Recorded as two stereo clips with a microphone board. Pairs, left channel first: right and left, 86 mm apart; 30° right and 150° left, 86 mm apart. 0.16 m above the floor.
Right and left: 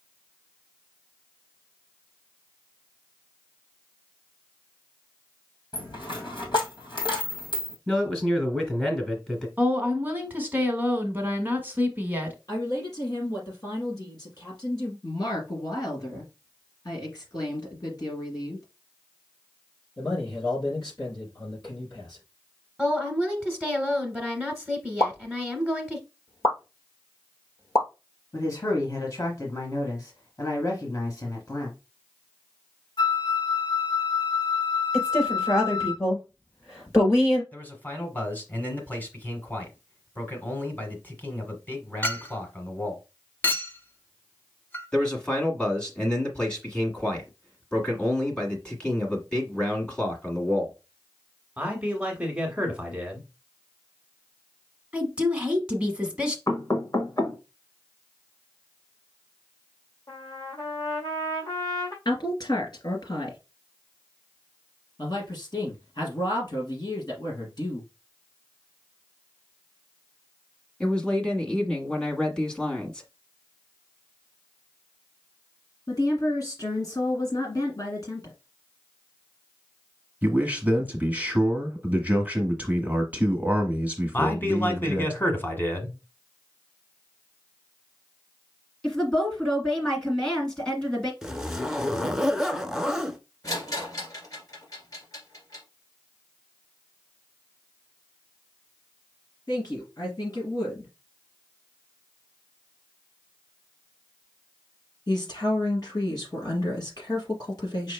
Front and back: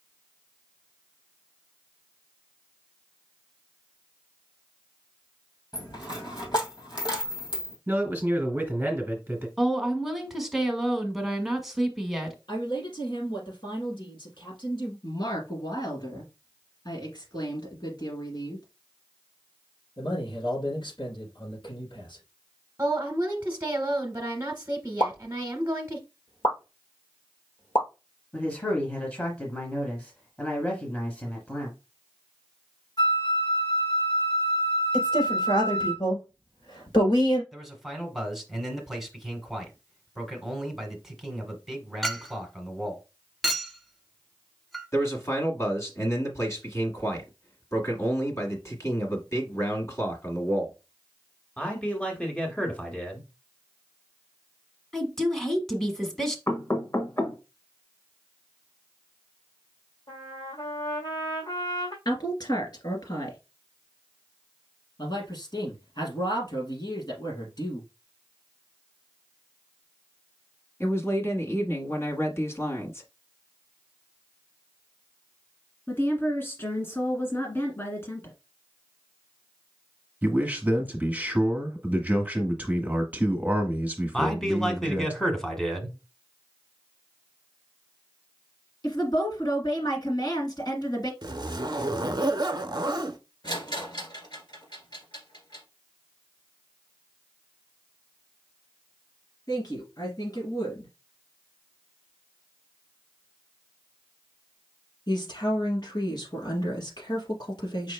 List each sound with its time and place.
5.7 s a dropped coin: 60° right, 1.9 m
7.9 s a man speaking: straight behind, 1.7 m
9.6 s a woman speaking: 65° left, 1.1 m
12.5 s a woman speaking: 50° right, 4 m
15.0 s a woman speaking: 55° right, 3 m
20.0 s a man speaking: 50° right, 4 m
22.8 s a woman speaking: straight behind, 1.1 m
25.0 s a pop: 50° right, 1.5 m
28.3 s a man speaking: 80° right, 1.7 m
33.0 s a flute: 65° right, 2 m
34.9 s a woman speaking: 40° right, 3 m
37.5 s a man speaking: 125° right, 1.3 m
42.0 s a clink: 115° right, 0.7 m
44.9 s a man speaking: 25° right, 1.6 m
51.6 s a man speaking: 30° left, 1.2 m
54.9 s a woman speaking: 45° left, 1.1 m
56.5 s knocking: 70° right, 1.4 m
60.1 s a trumpet: 45° right, 2.0 m
62.0 s a woman speaking: 60° right, 3 m
65.0 s a man speaking: 55° right, 3 m
70.8 s a woman speaking: 20° right, 1.2 m
75.9 s a woman speaking: 80° right, 1.7 m
80.2 s a man speaking: 120° left, 1.2 m
84.1 s a man speaking: 110° right, 1.1 m
88.8 s a woman speaking: 15° right, 2.5 m
91.2 s a zipper: 175° left, 0.5 m
93.4 s a rattle: 50° right, 2 m
99.5 s a woman speaking: 60° right, 2.5 m
105.1 s a woman speaking: 55° right, 3 m